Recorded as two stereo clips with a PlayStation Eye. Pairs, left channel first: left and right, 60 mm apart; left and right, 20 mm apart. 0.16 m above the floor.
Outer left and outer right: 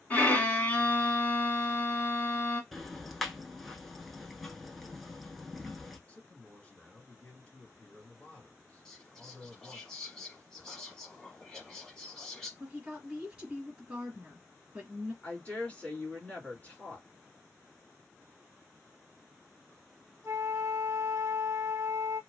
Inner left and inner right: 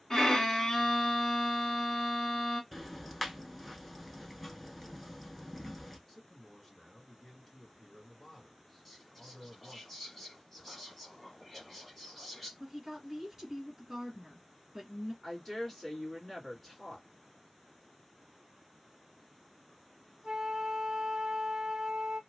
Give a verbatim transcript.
Well, he got leave to be with the gardener, but no- I dare say you were never taught.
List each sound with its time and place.
0.1 s a violin: 30° left (ahead or behind), 1.3 m
2.7 s ticking: centre (ahead or behind), 0.8 m
6.1 s a man speaking: 20° left (ahead or behind), 2.5 m
8.8 s whispering: 10° left (ahead or behind), 1.0 m
12.6 s a woman speaking: 15° right (ahead or behind), 1.5 m
15.2 s a woman speaking: 20° left (ahead or behind), 2.0 m
20.2 s a flute: 55° right (ahead or behind), 0.8 m